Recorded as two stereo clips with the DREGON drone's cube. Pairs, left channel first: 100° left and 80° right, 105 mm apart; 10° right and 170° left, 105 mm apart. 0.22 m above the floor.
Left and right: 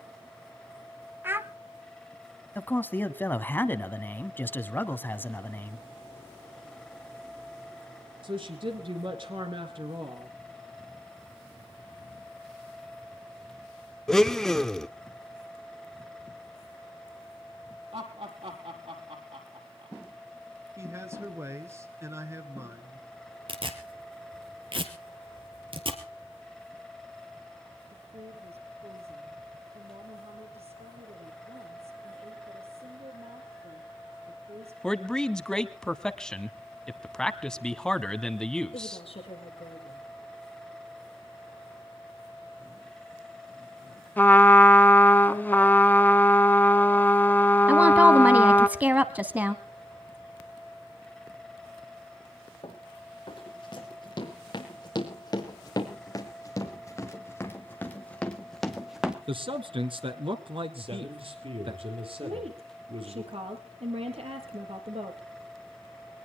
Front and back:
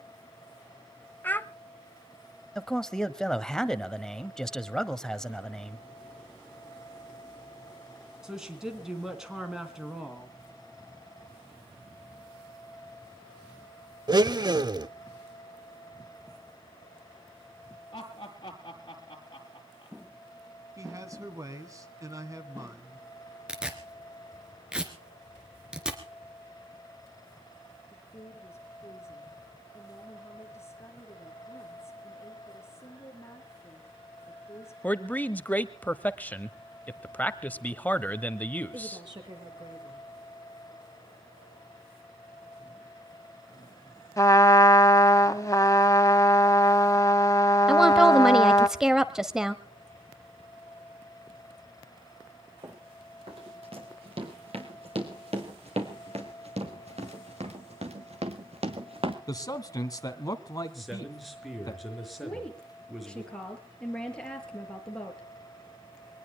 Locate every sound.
1.2 s a child speaking: 55° right, 0.7 m
2.5 s a man speaking: 65° left, 1.1 m
8.2 s a woman speaking: 105° right, 3 m
14.1 s a blender: straight behind, 0.6 m
17.9 s laughter: 60° right, 6.5 m
20.8 s a man speaking: 140° right, 2 m
23.5 s tearing paper: 110° right, 2.5 m
27.9 s a woman speaking: 75° right, 4.5 m
34.8 s a man speaking: 35° left, 0.9 m
38.7 s a woman speaking: 125° left, 7.5 m
44.2 s a trumpet: 35° left, 1.1 m
47.7 s a woman speaking: 120° right, 0.9 m
52.6 s running footsteps: 140° left, 7 m; by 59.2 s 160° right, 2.5 m
59.3 s a man speaking: 60° right, 1.8 m
60.7 s a man speaking: 100° right, 5 m
62.2 s a woman speaking: 95° right, 4.5 m